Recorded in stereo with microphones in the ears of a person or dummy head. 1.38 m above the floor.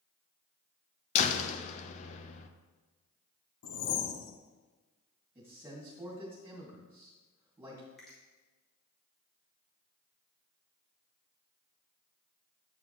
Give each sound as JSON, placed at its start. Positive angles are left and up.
{"t": 1.1, "sound": "a door slam", "side_deg": 45, "distance_m": 0.7}
{"t": 3.6, "sound": "a whoosh", "side_deg": 85, "distance_m": 1.1}
{"t": 5.3, "sound": "a man speaking", "side_deg": -15, "distance_m": 2.5}
{"t": 8.0, "sound": "a finger snap", "side_deg": 0, "distance_m": 1.8}